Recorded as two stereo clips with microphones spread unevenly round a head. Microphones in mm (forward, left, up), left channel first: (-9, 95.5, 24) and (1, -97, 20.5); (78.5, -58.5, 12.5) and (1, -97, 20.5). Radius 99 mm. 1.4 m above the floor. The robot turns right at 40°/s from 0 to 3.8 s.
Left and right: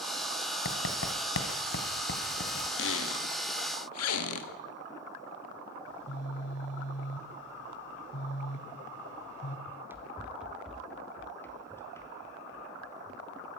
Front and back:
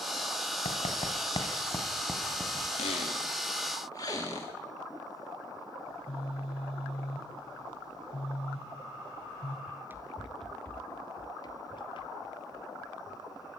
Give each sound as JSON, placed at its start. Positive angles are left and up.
{"t": 0.7, "sound": "writing", "azimuth_deg": 65, "distance_m": 2.5}
{"t": 2.8, "sound": "a squeak", "azimuth_deg": 60, "distance_m": 2.0}
{"t": 5.8, "sound": "a phone buzzing", "azimuth_deg": 60, "distance_m": 5.0}
{"t": 9.7, "sound": "running footsteps", "azimuth_deg": -160, "distance_m": 1.6}